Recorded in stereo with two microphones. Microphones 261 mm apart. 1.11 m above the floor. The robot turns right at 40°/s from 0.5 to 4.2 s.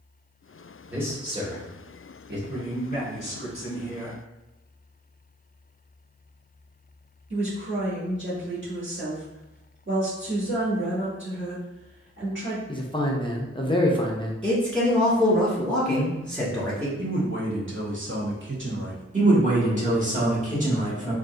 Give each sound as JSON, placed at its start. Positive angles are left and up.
{"t": 0.9, "sound": "a man speaking", "side_deg": -5, "distance_m": 1.0}
{"t": 2.5, "sound": "a man speaking", "azimuth_deg": 125, "distance_m": 1.9}
{"t": 7.3, "sound": "a woman speaking", "side_deg": -45, "distance_m": 1.7}
{"t": 12.7, "sound": "a man speaking", "side_deg": 20, "distance_m": 0.5}
{"t": 14.4, "sound": "a man speaking", "side_deg": 5, "distance_m": 1.4}
{"t": 17.0, "sound": "a man speaking", "side_deg": -50, "distance_m": 0.8}
{"t": 19.1, "sound": "a man speaking", "side_deg": -30, "distance_m": 1.5}